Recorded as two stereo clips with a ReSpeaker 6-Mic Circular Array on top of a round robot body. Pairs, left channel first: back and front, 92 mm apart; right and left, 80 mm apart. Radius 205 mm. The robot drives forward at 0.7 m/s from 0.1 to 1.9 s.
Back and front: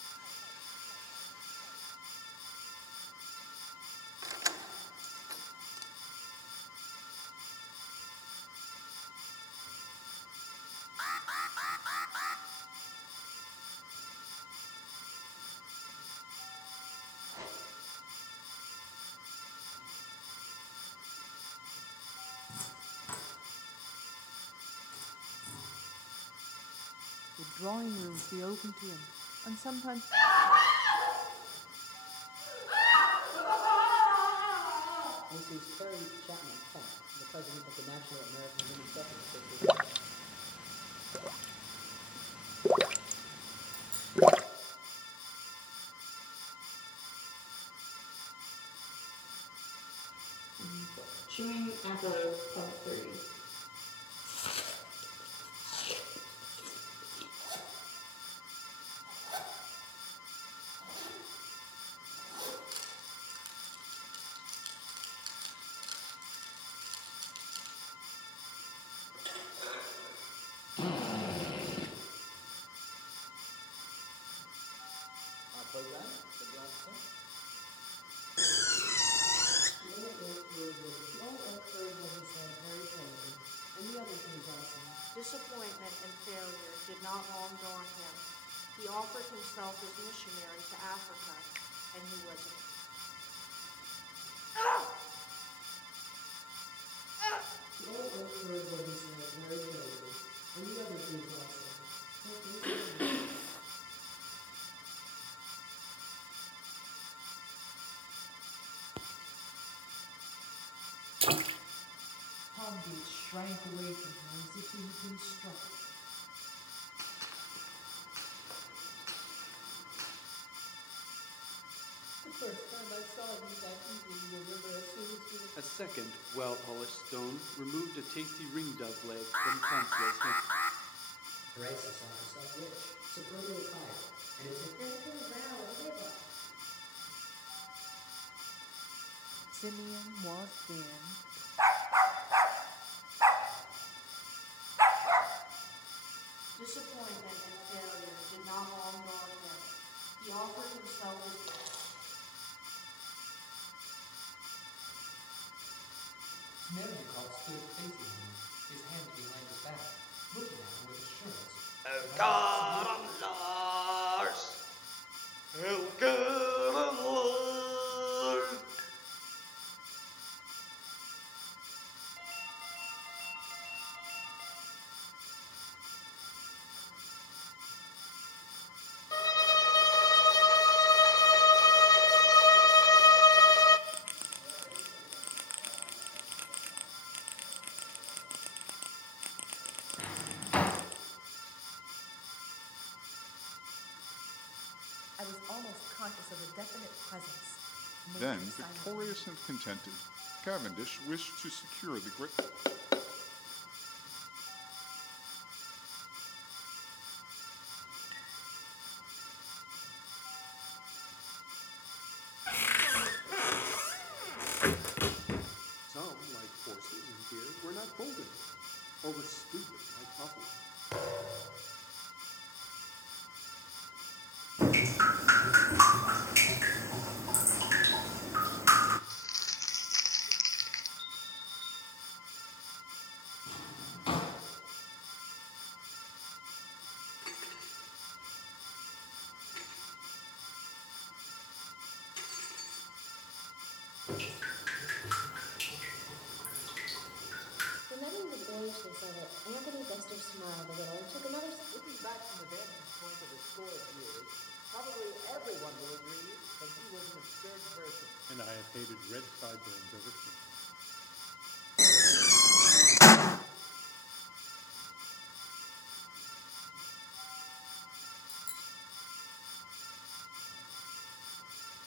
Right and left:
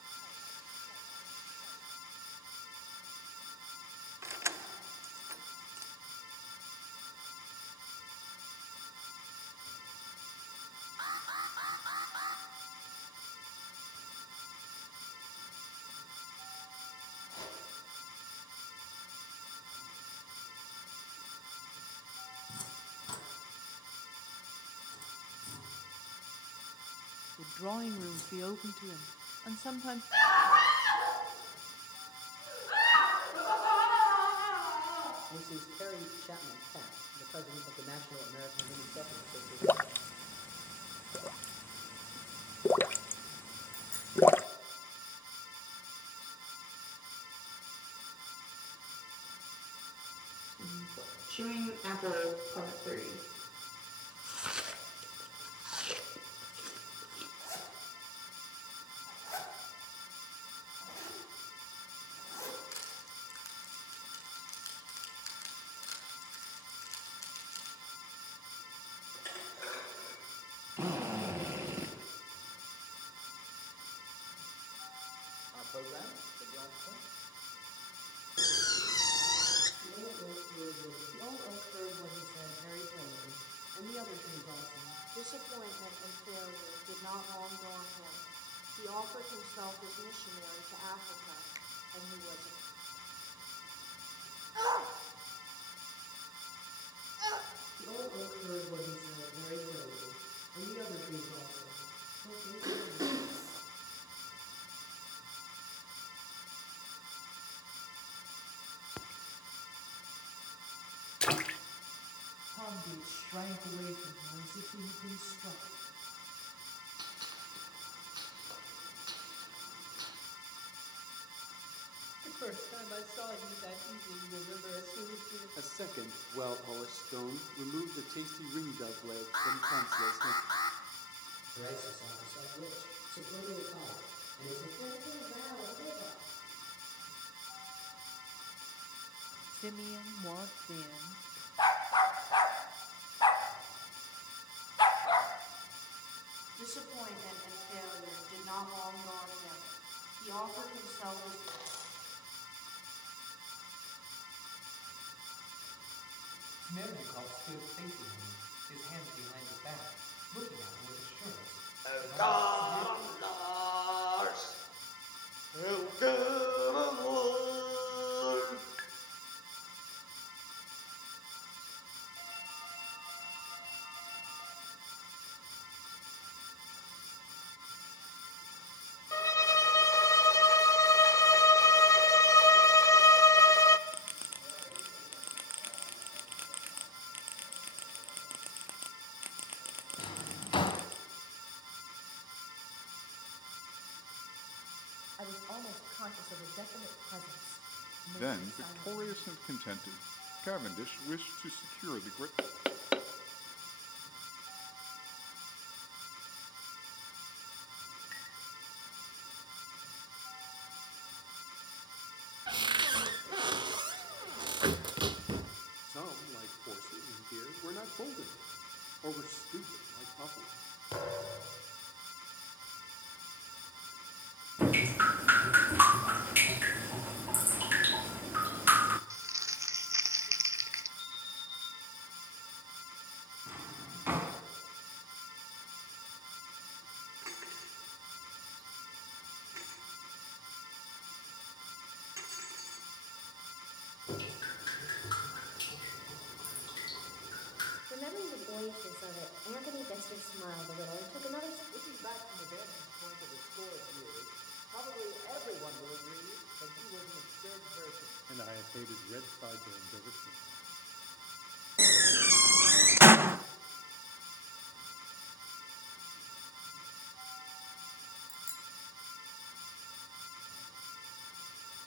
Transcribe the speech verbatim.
The drawing rooms be open to him, and sometimes... Missus Terry Chapman Peck, the president of the National American Women's Suffrage Association. Chewing apple part three. Program, the Johnson. Low Oak Grove was a said very plainly, and the other things also. Disappointment and failure did not long daunt him. He offered himself as missionary to Africa, and he was a Low Oak Grove was a said very plainly, and the other things also. Tom Beach shrank away from him as if he had been struck. The first time I saw you that evening, you remember, as soon as you... A second well-polished stone removed a tasty ring-dove leg from Consuel's neck. Bryce is on herself rich, superbly high, and it's a careful vow of labor. Simeon walked in. Disappointment and failure did not long daunt him. He offered himself as... Smerdyakov stood facing him, his hands behind his back, looking at him with assurance. Welcome, Lars! Welcome, Lars! I was almost conscious of a definite presence. Then, victorious and contented, Cavendish wished to secure the great... Some, like horses and deer, were not golden, or were stupid like buffalo. Remembering the boyishness of it, Anthony Dexter smiled a little and took another step. Looking back from the vantage point of a score of years, probably everyone will agree that he was an absurd person. And I have hated red sideburns ever since.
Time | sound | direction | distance
4.2 | keys jangling | 45° left | 1.2 m
11.0 | an alarm | 90° left | 1.7 m
17.3 | a whoosh | 55° right | 4.5 m
22.5 | a cupboard door | 110° right | 3 m
27.4 | a woman speaking | 15° right | 0.9 m
30.1 | a scream | 130° right | 7.5 m
35.3 | a man speaking | 5° right | 2 m
38.6 | a pop | 65° right | 0.5 m
43.7 | a bicycle bell | 30° right | 5 m
50.6 | chewing | 170° left | 1.3 m
57.4 | a zipper | 40° right | 5 m
62.7 | crushing | 40° right | 5.5 m
69.1 | dishes clattering | 30° right | 7 m
70.8 | a drill | 145° left | 4.5 m
75.5 | a man speaking | 20° left | 3.5 m
78.4 | a door slam | 120° right | 1.5 m
79.8 | a woman speaking | 75° right | 8 m
81.1 | a woman speaking | 160° left | 4.5 m
85.2 | a woman speaking | 100° left | 2.5 m
91.5 | a finger snap | 70° left | 1.5 m
94.5 | a shout | 105° left | 2.5 m
97.8 | a woman speaking | 20° right | 6.5 m
102.6 | throat clearing | 110° left | 1.7 m
109.0 | a splash | 10° right | 0.6 m
112.5 | a woman speaking | 140° left | 3.5 m
117.0 | a gunshot | 60° left | 1.9 m
122.2 | a man speaking | 170° right | 3 m
125.6 | a man speaking | 105° left | 1.7 m
129.3 | an alarm | 110° right | 1.9 m
131.5 | a man speaking | 80° right | 9 m
134.8 | a woman speaking | 80° right | 9.5 m
139.5 | a woman speaking | 25° left | 1.1 m
141.6 | a dog barking | 60° right | 1.2 m
146.6 | a woman speaking | 175° left | 6 m
151.5 | a dropped coin | 25° right | 6.5 m
156.6 | a man speaking | 160° left | 5.5 m
161.8 | singing | 90° right | 2.5 m
168.8 | tapping | 175° left | 0.5 m
172.2 | a ringtone | 75° right | 5.5 m
179.1 | a violin | 135° right | 1.1 m
183.9 | a bell | 50° left | 1.5 m
190.0 | a drawer | 105° right | 1.1 m
195.2 | a woman speaking | 65° left | 2.5 m
198.2 | a man speaking | 100° right | 0.9 m
202.4 | knocking | 160° left | 1.1 m
208.1 | tapping | 25° right | 5.5 m
212.5 | a cupboard door | 110° left | 0.5 m
215.9 | a man speaking | 140° right | 1.9 m
220.9 | a thud | 90° right | 6 m
224.6 | dripping | 40° left | 1.0 m
229.1 | crumpling | 135° left | 1.3 m
231.0 | an alarm | 100° right | 10 m
233.5 | a drawer | 155° left | 1.6 m
237.2 | cutlery clinking | 140° left | 4.5 m
244.1 | dripping | 85° right | 1.6 m
247.9 | a woman speaking | 30° right | 3 m
251.7 | a man speaking | 50° left | 2.5 m
258.3 | a man speaking | 105° left | 1.3 m
261.8 | a door slam | 140° left | 0.7 m
268.3 | a bicycle bell | 145° right | 2.5 m